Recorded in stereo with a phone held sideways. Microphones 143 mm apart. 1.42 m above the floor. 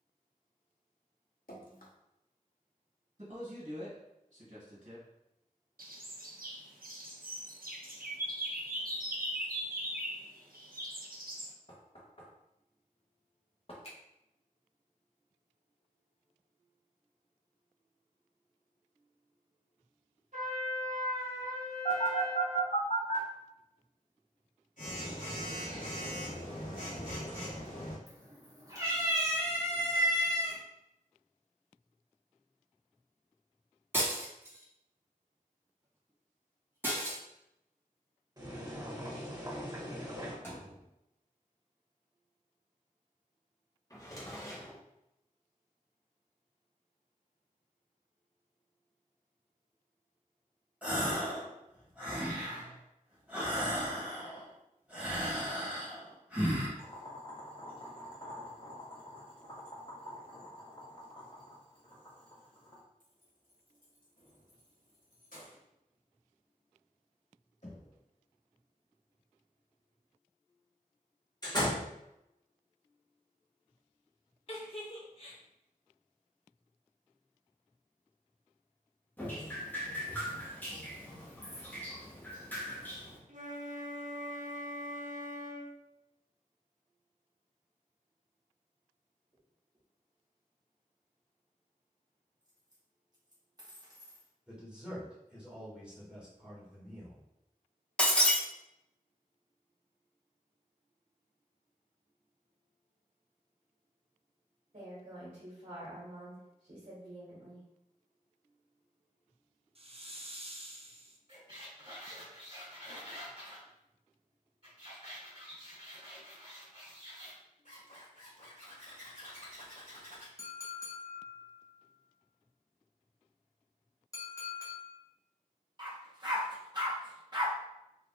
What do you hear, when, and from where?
1.5 s dripping: 80° left, 0.9 m
3.2 s a man speaking: 60° right (ahead or behind), 2 m
5.8 s a bird: 80° right, 0.6 m
11.7 s knocking: 40° left (ahead or behind), 0.9 m
13.8 s a finger snap: 45° left (ahead or behind), 1.5 m
20.3 s a trumpet: 55° right (ahead or behind), 1.3 m
21.9 s a phone buzzing: 65° left (ahead or behind), 1.9 m
28.1 s a cat meowing: 25° right (ahead or behind), 1.7 m
33.9 s breaking glass: 15° right (ahead or behind), 1.9 m
38.4 s boiling: 25° right (ahead or behind), 1.3 m
40.4 s a thud: 15° left (ahead or behind), 1.7 m
43.9 s a drawer: 25° left (ahead or behind), 1.2 m
50.8 s a gasp: 10° right (ahead or behind), 2.0 m
56.8 s boiling: 35° left (ahead or behind), 1.5 m
63.0 s keys jangling: 70° left (ahead or behind), 1.5 m
67.6 s knocking: 50° left (ahead or behind), 1.0 m
71.4 s a door slam: 30° left (ahead or behind), 1.9 m
74.5 s a giggle: 40° left (ahead or behind), 0.7 m
79.2 s dripping: 10° left (ahead or behind), 1.2 m
83.3 s a flute: 60° right (ahead or behind), 0.8 m
89.3 s a dropped coin: 25° right (ahead or behind), 1.1 m
94.5 s a man speaking: 5° right (ahead or behind), 2 m
98.0 s breaking glass: 10° left (ahead or behind), 0.6 m
104.7 s a woman speaking: 65° right (ahead or behind), 1.6 m
109.8 s a hiss: 40° right (ahead or behind), 0.5 m
111.3 s a squeak: 40° right (ahead or behind), 1.8 m
117.7 s a zipper: 60° left (ahead or behind), 1.5 m
120.4 s a clink: 25° left (ahead or behind), 0.9 m
125.8 s a dog barking: 30° right (ahead or behind), 0.9 m